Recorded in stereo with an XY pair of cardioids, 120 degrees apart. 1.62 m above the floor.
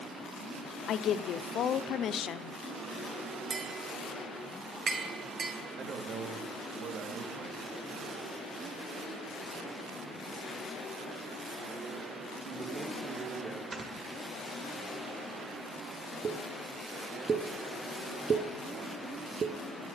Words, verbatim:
I give you full permission. I don't know what I look like.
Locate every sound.
0.9 s a woman speaking: 55° left, 0.6 m
3.5 s tapping: 50° right, 3 m
5.8 s a man speaking: 60° right, 2 m
12.4 s a man speaking: 30° right, 1.9 m
13.7 s snoring: 35° right, 2 m
16.2 s a pop: 35° right, 0.9 m